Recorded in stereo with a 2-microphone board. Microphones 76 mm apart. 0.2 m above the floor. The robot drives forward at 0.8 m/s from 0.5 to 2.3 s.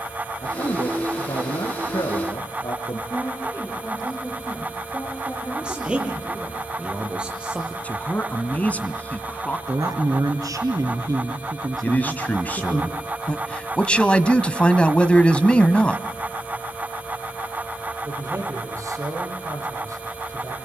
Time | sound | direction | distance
0.4 | a man speaking | 50° left (ahead or behind) | 3.5 m
3.1 | a woman speaking | 20° left (ahead or behind) | 7 m
5.6 | a man speaking | 15° right (ahead or behind) | 5 m
7.8 | a man speaking | 20° left (ahead or behind) | 1.8 m
9.7 | a woman speaking | 55° right (ahead or behind) | 3 m
11.8 | a man speaking | 20° left (ahead or behind) | 1.4 m
13.3 | a man speaking | 15° left (ahead or behind) | 1.2 m
18.0 | a man speaking | 40° right (ahead or behind) | 7 m